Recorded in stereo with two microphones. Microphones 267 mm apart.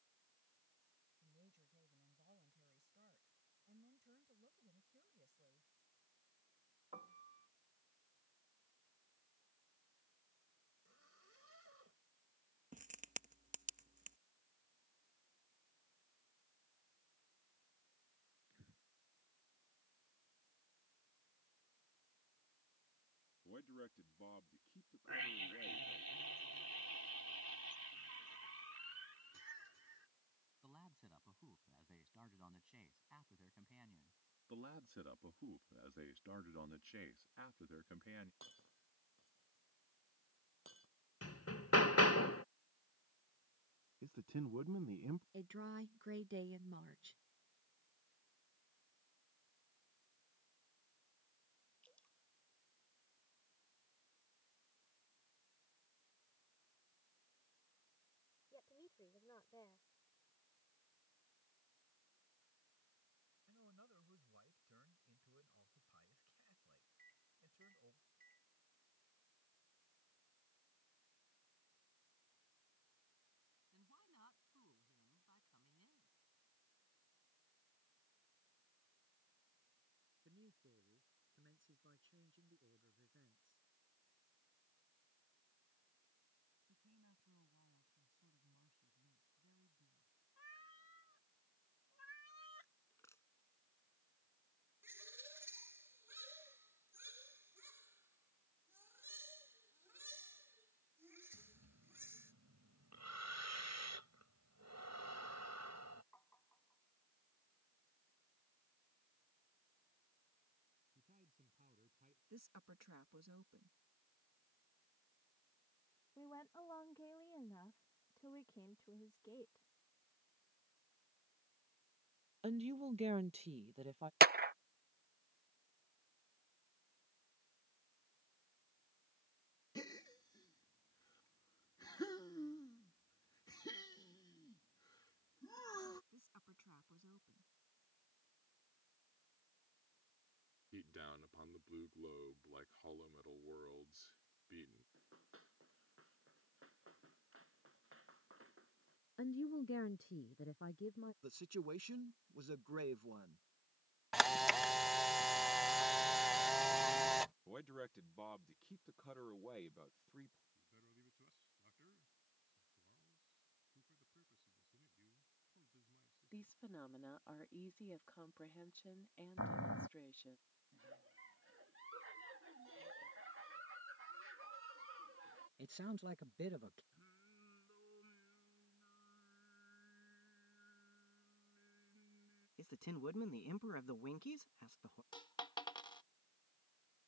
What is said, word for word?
The Major gave an involuntary start, and then turned to look at him curiously. So I directed Bob to keep the critter away. The lad set up a hoop as they started on the chase after their companion. The lad set up a hoop as they started on the chase after their companion. Is the Tin Woodman the imp? A dry, gray day in March. Yet Dimitri was not there. I know another whose wife turned into an awful pious Catholic and turned over. Then why not fool him by coming in? The new theory commences by changing the order of events. He came after a while to a sort of marshy mist, very deep. He tied some powder tight. This upper trap was open. We went along gaily enough till we came to his gate. And you will guarantee that if I... This upper trap was open. Beat down upon the blue globe like hollow metal worlds, beaten. And you will guarantee that if I give my... The situation was a grave one. So I directed Bob to keep the cutter away about three... You better leave it to us, Doctor. Quarrels, who for the purpose of this interview, as does my assistant. These phenomena are easy of comprehension and demonstration. It sounds like a bit of a... Is the Tin Woodman the Emperor of the Winkies? Asked the horse.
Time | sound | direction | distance
1.2 | a woman speaking | 40° right (ahead or behind) | ?
6.9 | a piano | 25° right (ahead or behind) | ?
10.8 | a zipper | 60° right (ahead or behind) | ?
12.7 | a crack | 30° right (ahead or behind) | ?
18.5 | breathing | 55° right (ahead or behind) | ?
23.4 | a man speaking | 55° left (ahead or behind) | ?
25.1 | a scream | 65° right (ahead or behind) | ?
30.6 | a man speaking | 5° right (ahead or behind) | ?
34.5 | a man speaking | 55° right (ahead or behind) | ?
38.4 | breaking glass | 50° right (ahead or behind) | ?
41.2 | hammering | 60° left (ahead or behind) | ?
44.0 | a man speaking | 80° right | ?
45.3 | a woman speaking | 45° right (ahead or behind) | ?
51.8 | dripping | 5° left (ahead or behind) | ?
58.5 | a woman speaking | 15° left (ahead or behind) | ?
63.5 | a man speaking | 70° right (ahead or behind) | ?
67.0 | a microwave | 35° right (ahead or behind) | ?
73.7 | a woman speaking | 65° right (ahead or behind) | ?
80.2 | a man speaking | 45° right (ahead or behind) | ?
86.7 | a woman speaking | 70° right (ahead or behind) | ?
90.4 | a cat meowing | 55° left (ahead or behind) | ?
92.9 | crushing | 10° left (ahead or behind) | ?
94.8 | a bird | 10° right (ahead or behind) | ?
101.3 | breathing | 80° right | ?
106.1 | tapping | 10° left (ahead or behind) | ?
111.0 | a man speaking | 30° right (ahead or behind) | ?
112.3 | a woman speaking | 75° right (ahead or behind) | ?
116.2 | a woman speaking | 15° left (ahead or behind) | ?
122.4 | a woman speaking | 25° right (ahead or behind) | ?
124.2 | a clap | 35° right (ahead or behind) | ?
129.8 | a gasp | 15° left (ahead or behind) | ?
136.1 | a woman speaking | 80° right | ?
140.7 | a man speaking | 55° right (ahead or behind) | ?
144.9 | running footsteps | 55° right (ahead or behind) | ?
149.2 | a woman speaking | 55° left (ahead or behind) | ?
151.2 | a man speaking | 70° right (ahead or behind) | ?
154.1 | a camera shutter | centre (ahead or behind) | ?
157.5 | a man speaking | centre (ahead or behind) | ?
160.6 | a man speaking | 45° right (ahead or behind) | ?
166.3 | a woman speaking | 5° left (ahead or behind) | ?
169.4 | boiling | 75° left (ahead or behind) | ?
170.7 | a giggle | 50° right (ahead or behind) | ?
175.6 | a man speaking | 45° right (ahead or behind) | ?
176.9 | singing | 55° right (ahead or behind) | ?
182.6 | a man speaking | 85° left | ?
185.1 | a dropped coin | 15° left (ahead or behind) | ?